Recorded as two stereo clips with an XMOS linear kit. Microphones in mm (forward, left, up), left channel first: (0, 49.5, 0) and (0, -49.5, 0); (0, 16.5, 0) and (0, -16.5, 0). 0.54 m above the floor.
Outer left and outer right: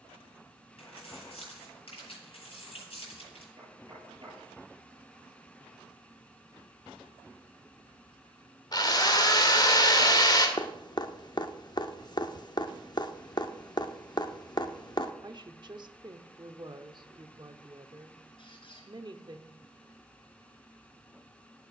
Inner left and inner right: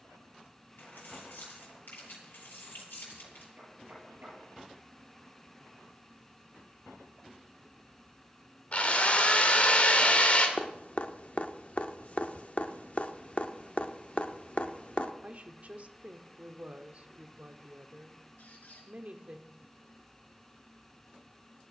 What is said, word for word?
I should just think there was, replied the other. Many things.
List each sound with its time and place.
0.8 s keys jangling: 70° left (ahead or behind), 8.5 m
3.6 s knocking: 60° right (ahead or behind), 9 m
8.7 s a drill: 45° left (ahead or behind), 1.8 m
10.6 s dripping: 45° left (ahead or behind), 0.8 m
15.2 s a woman speaking: 50° right (ahead or behind), 1.0 m
18.4 s a squeak: 60° left (ahead or behind), 2.5 m